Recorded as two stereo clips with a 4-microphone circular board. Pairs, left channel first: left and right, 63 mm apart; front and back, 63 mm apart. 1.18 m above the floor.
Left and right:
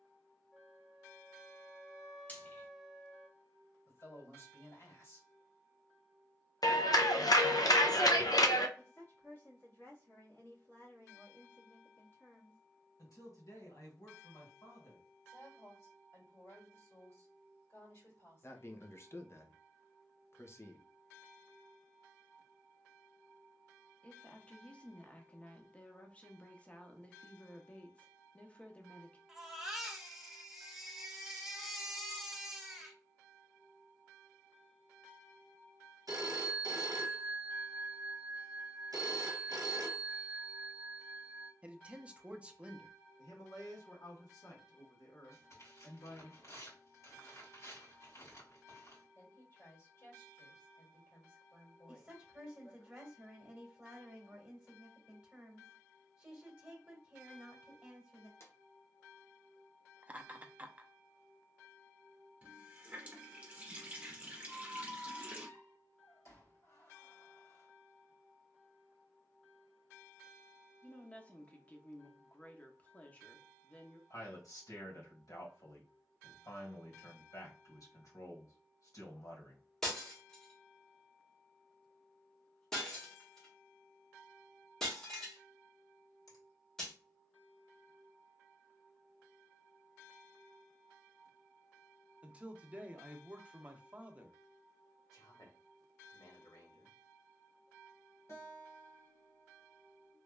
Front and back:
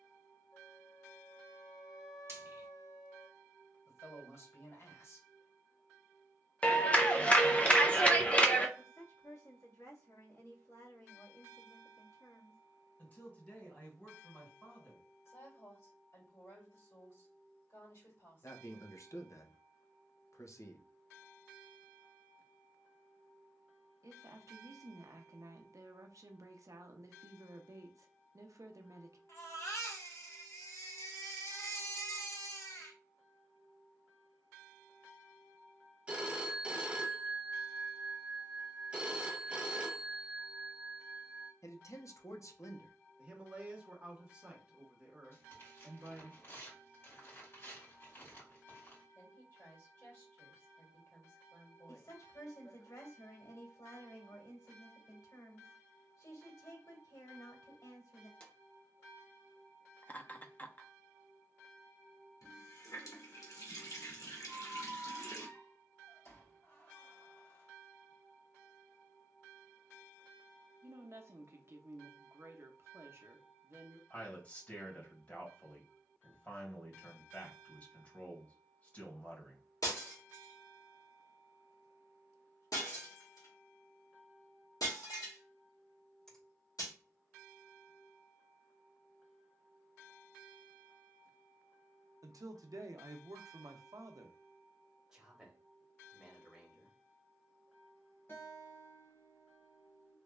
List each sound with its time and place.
0.5 s a flute: 5° right, 0.7 m
2.3 s frying: 150° left, 1.2 m
3.9 s a man speaking: 45° left, 2.5 m
6.6 s a clap: 75° left, 0.6 m
8.8 s a woman speaking: 35° left, 2.0 m
13.0 s a man speaking: 65° left, 2 m
15.2 s a woman speaking: 45° left, 2.5 m
18.4 s a man speaking: 40° left, 0.7 m
24.0 s a woman speaking: 160° left, 0.7 m
29.3 s a baby crying: 10° right, 1.0 m
36.1 s a phone ringing: 110° right, 0.8 m
41.6 s a man speaking: 20° right, 0.6 m
43.2 s a man speaking: 110° left, 1.5 m
45.3 s tearing paper: 50° left, 2.5 m
49.1 s a woman speaking: 55° left, 2.5 m
51.9 s a woman speaking: 10° right, 2.0 m
58.4 s a drawer: 65° left, 1.0 m
60.0 s laughter: 40° right, 0.5 m
62.4 s a running tap: 20° right, 1.1 m
64.5 s a squeak: 45° left, 2.5 m
70.8 s a woman speaking: 150° left, 0.8 m
74.1 s a man speaking: 70° left, 2 m
79.8 s breaking glass: 10° left, 1.8 m
86.3 s a finger snap: 80° left, 1.8 m
92.2 s a man speaking: 160° right, 0.7 m
95.1 s a man speaking: 100° left, 1.8 m
98.3 s a guitar: 50° left, 1.7 m